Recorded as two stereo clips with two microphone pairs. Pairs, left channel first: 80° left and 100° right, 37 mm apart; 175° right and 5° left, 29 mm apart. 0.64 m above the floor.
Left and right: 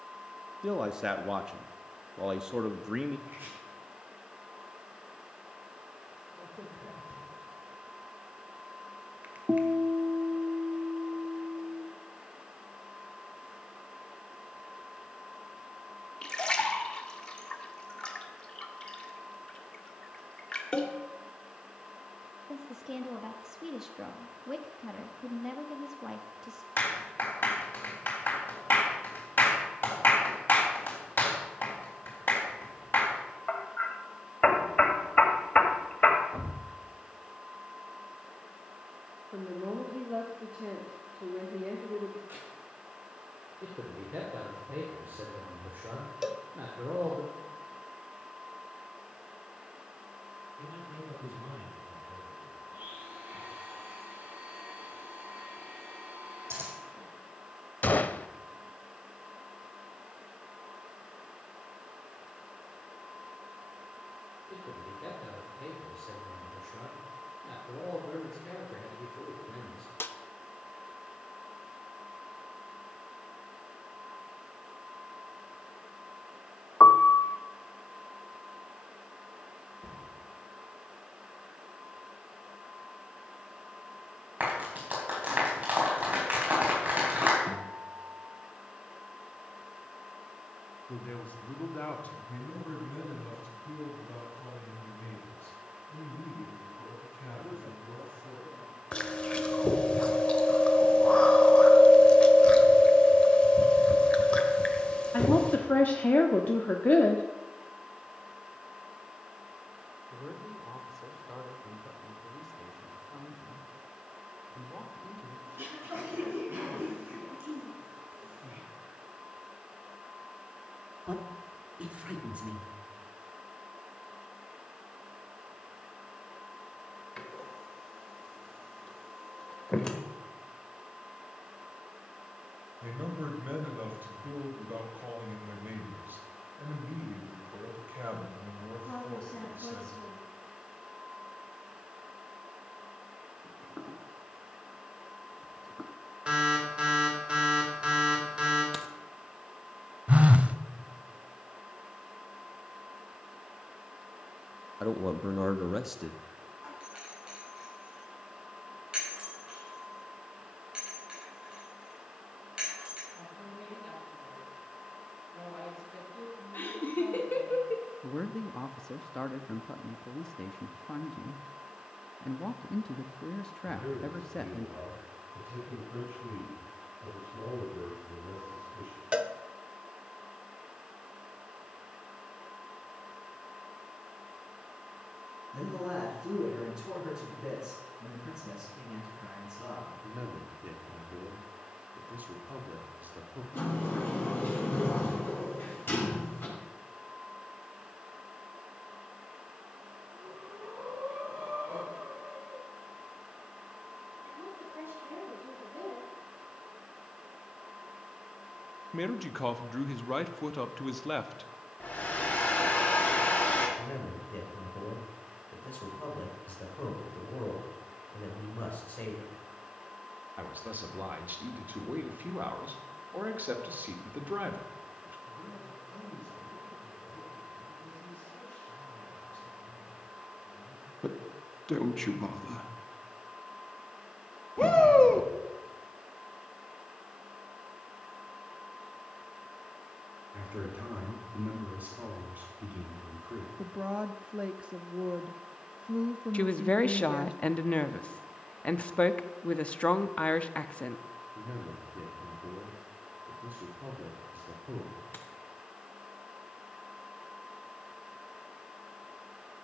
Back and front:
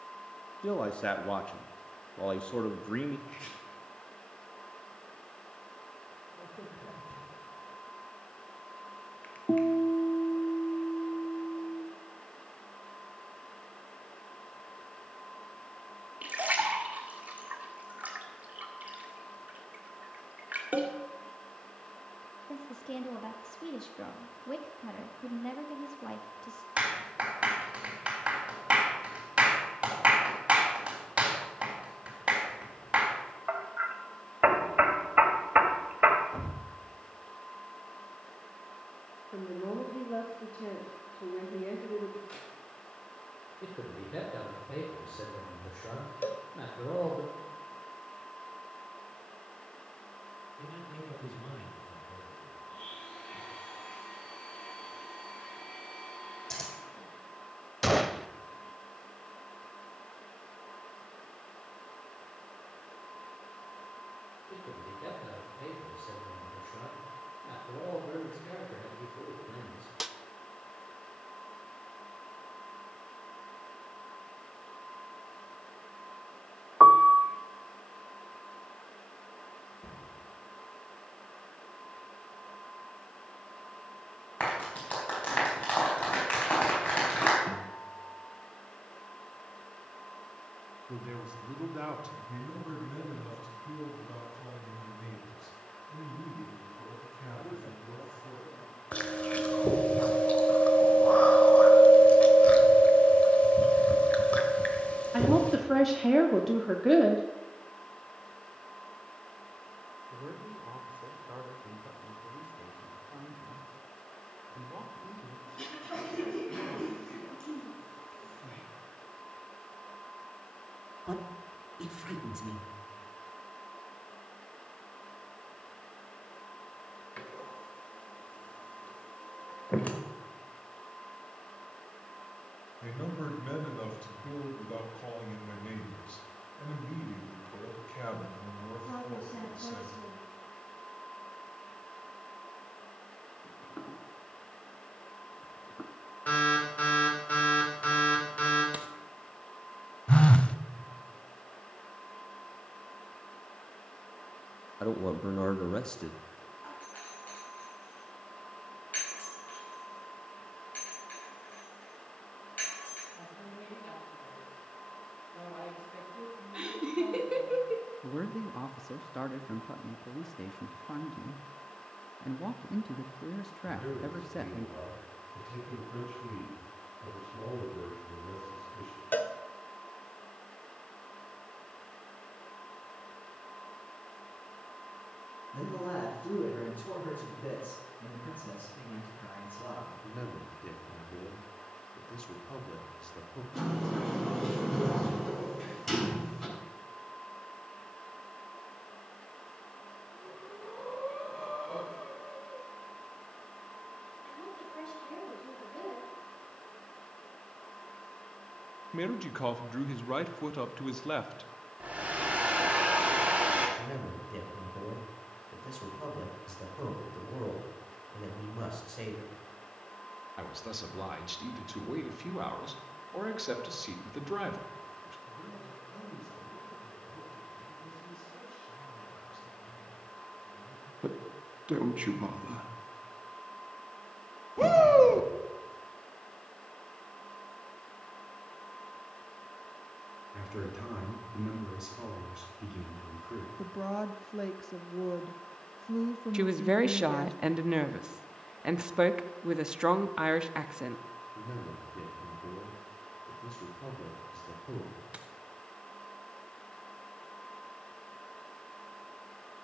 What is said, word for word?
Still I sat watching, while a sort of dreamy... That's the scandal about the Swedish girl, Wick Cutter, who'd never get his wife to... From the moment he left the tent to when he entered it... It couldn't be kept out of the paper, said one with a shrug. After all, the... He might make up his mind. It couldn't be kept out of the paper, said one with a shrug. After all, Berg's character had to be full of friends. For there was little doubt he remembered men enough to feel without calling any names, and immediately put up a cabin and brought forth. I hope the fresh hair will do her good. The worthy officer started from Putney police station to find him. He walked into the... But it frightens me. I numbered men enough to build without calling in their neighbors, and immediately put up a cabin on the north fork of the Seine. I don't want Bernard arrested. The worthy officer started from Putney police station to find you, and walked into the queerest trap ever set in... To taking French weed, but the smaller birds were less suspicious. Then the lad flew at her and tore her to bits, and the princess began to cry and sob. Remember, Dick, my boy, that this republic is the hope. Merjikov drew his right foot up to his left. Remember, Dick, my boy, that this republic is the hope of the world, and that we must save it. I was thus obliged either to wait a few hours, or accept a seat with the driver. But don't you bother. Woo! After a time, the number of scholars began to increase. The broad flakes of wood flew from... She was very shy and nervous, and spoke with a strong Irish accent. Remember, Dick, my boy, that this republic is the hope.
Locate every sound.
0.6 s a man speaking: 160° right, 0.6 m
3.3 s chopping: 130° right, 8 m
6.4 s a crack: 145° right, 1.4 m
9.5 s a guitar: 150° right, 0.6 m
16.2 s a splash: 20° left, 1.9 m
22.5 s a woman speaking: 155° right, 1.0 m
26.8 s a clap: 55° left, 3.5 m
33.5 s hammering: 25° left, 1.8 m
36.3 s a thud: 105° right, 0.8 m
39.3 s a woman speaking: 160° right, 1.3 m
42.3 s keys jangling: 130° right, 5 m
43.6 s a man speaking: 120° right, 1.8 m
46.2 s a cowbell: straight behind, 0.8 m
50.6 s a man speaking: 120° right, 6 m
52.7 s a blender: 135° right, 5 m
56.5 s scissors: 110° right, 4 m
57.8 s a gunshot: 90° left, 0.5 m
64.5 s a man speaking: 155° left, 2.5 m
70.0 s a snare drum: 85° left, 0.6 m
76.8 s a piano: 60° left, 0.5 m
79.8 s a thud: 135° right, 5 m
84.4 s a clap: 145° right, 4.5 m
87.5 s a guitar: 140° right, 3 m
90.9 s a man speaking: 45° left, 1.5 m
92.3 s a man speaking: 100° left, 5 m
97.4 s a man speaking: 130° right, 6.5 m
98.9 s chewing: 140° left, 1.2 m
105.1 s a woman speaking: 90° left, 1.0 m
110.1 s a man speaking: 5° right, 1.6 m
115.5 s throat clearing: 110° right, 7.5 m
121.1 s a man speaking: 55° right, 1.7 m
127.2 s a door slam: 145° left, 1.4 m
132.8 s a man speaking: 130° right, 2.5 m
138.8 s a woman speaking: 145° left, 5 m
143.4 s footsteps: 150° left, 2.5 m; by 146.0 s 175° left, 1.3 m
146.3 s an alarm: 160° right, 3.5 m
148.7 s a dropped coin: 15° right, 1.2 m
150.1 s a phone buzzing: 140° right, 0.5 m
154.8 s a man speaking: 170° right, 0.5 m
156.6 s a doorbell: 165° right, 5 m
163.2 s a woman speaking: 160° left, 6 m
166.5 s laughter: 60° left, 1.6 m
168.0 s a man speaking: 115° left, 0.5 m
173.7 s a man speaking: 105° right, 4 m
179.1 s a cowbell: 160° right, 0.7 m
185.5 s a man speaking: 175° right, 6.5 m
190.0 s a man speaking: 120° right, 1.6 m
193.5 s a sliding door: 105° left, 4 m
200.1 s breathing: 110° right, 6 m
204.2 s a woman speaking: 110° right, 5 m
208.9 s a man speaking: 165° left, 0.6 m
211.8 s a hair dryer: 45° left, 3 m
213.8 s a man speaking: 115° left, 3 m
220.4 s a man speaking: 75° right, 1.4 m
225.3 s a man speaking: 115° left, 6 m
231.0 s a man speaking: 5° left, 1.1 m
234.6 s a shout: 100° left, 1.3 m
240.3 s a man speaking: 90° right, 1.9 m
243.6 s a woman speaking: 110° right, 0.5 m
246.3 s a woman speaking: 50° left, 0.6 m
251.3 s a man speaking: 115° right, 1.5 m
255.1 s a dropped coin: 50° left, 1.3 m